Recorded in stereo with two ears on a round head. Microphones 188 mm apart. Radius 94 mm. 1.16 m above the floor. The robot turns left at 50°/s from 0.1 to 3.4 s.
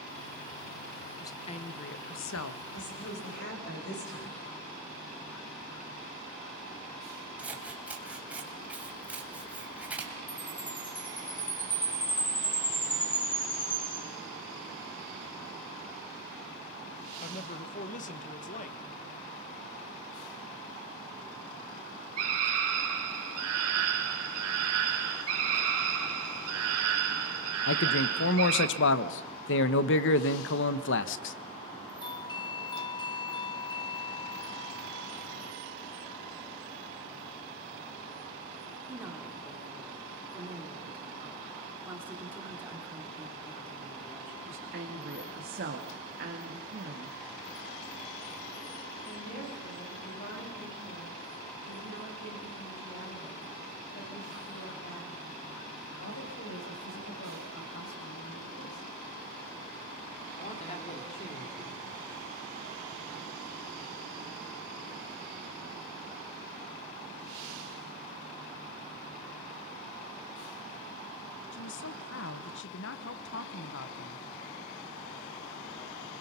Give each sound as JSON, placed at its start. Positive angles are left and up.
{"t": 1.2, "sound": "a woman speaking", "azimuth_deg": 165, "distance_m": 0.9}
{"t": 2.7, "sound": "a woman speaking", "azimuth_deg": 90, "distance_m": 6.5}
{"t": 7.4, "sound": "scissors", "side_deg": -5, "distance_m": 2.5}
{"t": 10.3, "sound": "a chime", "side_deg": 10, "distance_m": 6.5}
{"t": 17.2, "sound": "a man speaking", "side_deg": 40, "distance_m": 1.3}
{"t": 22.2, "sound": "a scream", "side_deg": -80, "distance_m": 3.0}
{"t": 27.7, "sound": "a man speaking", "side_deg": 60, "distance_m": 0.9}
{"t": 32.0, "sound": "a doorbell", "side_deg": 20, "distance_m": 0.8}
{"t": 38.9, "sound": "a woman speaking", "side_deg": -10, "distance_m": 3.5}
{"t": 44.5, "sound": "a woman speaking", "side_deg": -50, "distance_m": 1.8}
{"t": 49.0, "sound": "a woman speaking", "side_deg": 50, "distance_m": 7.5}
{"t": 56.0, "sound": "a woman speaking", "side_deg": 75, "distance_m": 7.0}
{"t": 60.4, "sound": "a man speaking", "side_deg": 35, "distance_m": 3.5}
{"t": 71.5, "sound": "a woman speaking", "side_deg": 60, "distance_m": 0.9}